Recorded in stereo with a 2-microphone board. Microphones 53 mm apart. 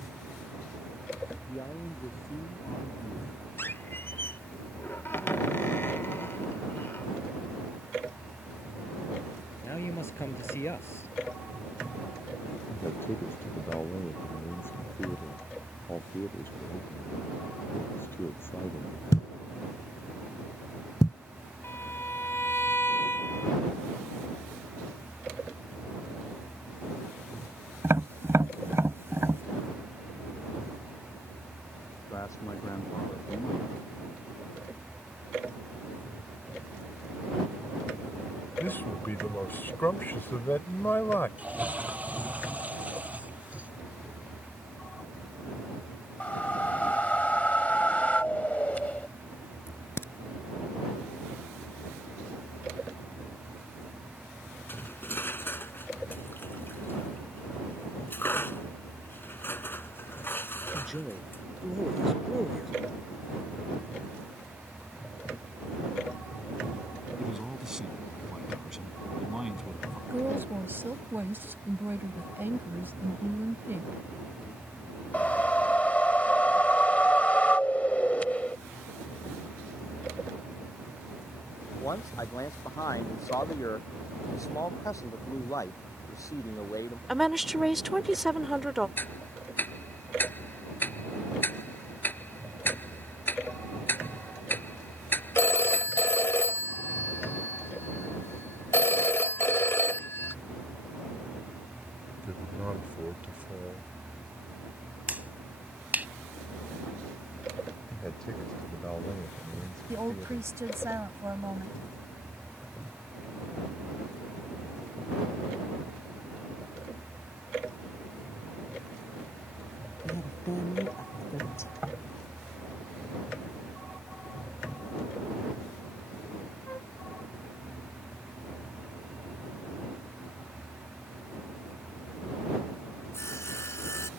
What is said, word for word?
Behind the sea on view. Now you must come to see us. We have tickets to the ballet at the Mariinsky Theater. All theaters are open. It's too exciting. Ask my grandfather for money. This will be the most scrumptious event in my life. Joey. Glorious, glorious. It is all the same, replied Tarzan. The lions will never. Girls wore silk waists embroidered with anchors in blue and pink. Once I glanced behind and saw the earth, a small crescent of blue light receding away to... I managed to raise twenty-seven hundred dollars. Not afford to fall. He had tickets to the ballet. The old priest stood silent for a moment. We had a family of thirteen.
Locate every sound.
1.5 s a man speaking: 75° left (ahead or behind)
3.6 s a squeak: 40° left (ahead or behind)
9.6 s a man speaking: 50° left (ahead or behind)
12.7 s a man speaking: 45° left (ahead or behind)
19.1 s a thud: 80° left
21.6 s a violin: 50° left (ahead or behind)
27.8 s tapping: 50° right (ahead or behind)
32.1 s a man speaking: 80° left
38.6 s a man speaking: 45° left (ahead or behind)
41.4 s a toilet flushing: 30° right (ahead or behind)
46.2 s a whoosh: 30° left (ahead or behind)
49.7 s a crack: 50° left (ahead or behind)
54.7 s cutlery clinking: 45° left (ahead or behind)
60.7 s a man speaking: 5° right (ahead or behind)
67.2 s a man speaking: 10° right (ahead or behind)
70.1 s a woman speaking: 45° right (ahead or behind)
75.1 s a whoosh: 30° left (ahead or behind)
81.8 s a man speaking: 85° left
87.1 s a woman speaking: 5° right (ahead or behind)
89.0 s ticking: 35° left (ahead or behind)
95.3 s a phone ringing: 50° left (ahead or behind)
102.1 s a man speaking: 30° right (ahead or behind)
105.1 s a finger snap: 30° right (ahead or behind)
107.9 s a man speaking: 15° left (ahead or behind)
109.9 s a woman speaking: 60° right (ahead or behind)
120.0 s a woman speaking: 55° left (ahead or behind)
121.8 s knocking: 25° right (ahead or behind)
126.7 s a flute: 50° left (ahead or behind)
133.1 s sawing: 55° left (ahead or behind)